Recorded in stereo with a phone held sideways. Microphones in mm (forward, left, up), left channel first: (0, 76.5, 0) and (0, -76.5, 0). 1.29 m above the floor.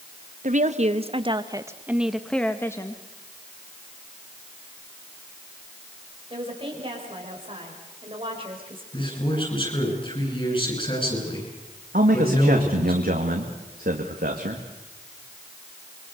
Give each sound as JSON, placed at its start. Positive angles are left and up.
{"t": 0.4, "sound": "a woman speaking", "side_deg": -55, "distance_m": 1.3}
{"t": 6.3, "sound": "a woman speaking", "side_deg": -35, "distance_m": 5.5}
{"t": 8.9, "sound": "a man speaking", "side_deg": 35, "distance_m": 10.0}
{"t": 11.9, "sound": "a man speaking", "side_deg": -80, "distance_m": 2.0}